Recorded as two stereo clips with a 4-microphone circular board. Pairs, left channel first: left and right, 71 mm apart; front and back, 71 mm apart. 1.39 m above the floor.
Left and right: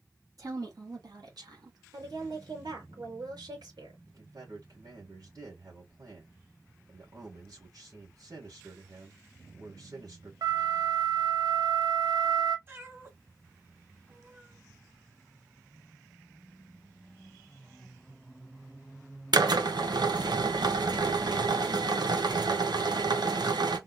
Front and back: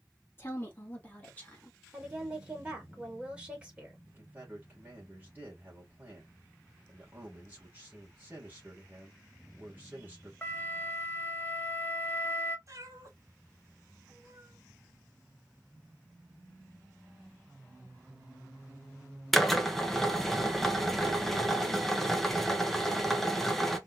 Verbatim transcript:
Tell me all about it, child. And again they came back when Will Shakespeare. The Confederate commanders did have a plan, and the omens, which seemed sinister to him, were sinister.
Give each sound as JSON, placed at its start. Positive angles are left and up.
{"t": 0.4, "sound": "a woman speaking", "azimuth_deg": -60, "distance_m": 2.5}
{"t": 1.9, "sound": "a woman speaking", "azimuth_deg": -105, "distance_m": 2.5}
{"t": 4.1, "sound": "a man speaking", "azimuth_deg": -115, "distance_m": 1.9}
{"t": 10.4, "sound": "a flute", "azimuth_deg": -65, "distance_m": 1.1}
{"t": 12.7, "sound": "a cat meowing", "azimuth_deg": -145, "distance_m": 2.0}
{"t": 19.3, "sound": "a drill", "azimuth_deg": -85, "distance_m": 0.9}